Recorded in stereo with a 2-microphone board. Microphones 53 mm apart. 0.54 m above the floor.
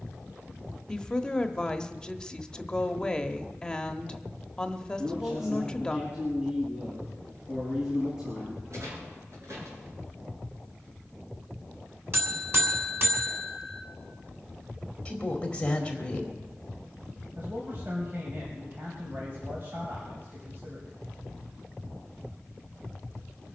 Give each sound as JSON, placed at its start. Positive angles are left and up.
{"t": 0.9, "sound": "a woman speaking", "side_deg": 15, "distance_m": 1.0}
{"t": 5.0, "sound": "a man speaking", "side_deg": -10, "distance_m": 5.5}
{"t": 8.7, "sound": "a rattle", "side_deg": -70, "distance_m": 7.5}
{"t": 12.1, "sound": "a buzzer", "side_deg": -50, "distance_m": 3.0}
{"t": 15.1, "sound": "a woman speaking", "side_deg": 25, "distance_m": 2.0}
{"t": 17.4, "sound": "a man speaking", "side_deg": -40, "distance_m": 3.5}